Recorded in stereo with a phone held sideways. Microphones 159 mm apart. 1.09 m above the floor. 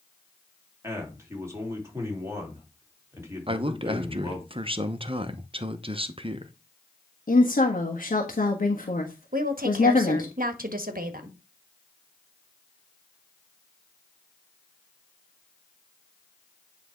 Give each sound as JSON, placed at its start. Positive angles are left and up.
{"t": 0.8, "sound": "a man speaking", "side_deg": -20, "distance_m": 3.0}
{"t": 3.5, "sound": "a man speaking", "side_deg": -35, "distance_m": 0.8}
{"t": 7.3, "sound": "a woman speaking", "side_deg": 60, "distance_m": 1.4}
{"t": 9.3, "sound": "a woman speaking", "side_deg": -65, "distance_m": 1.3}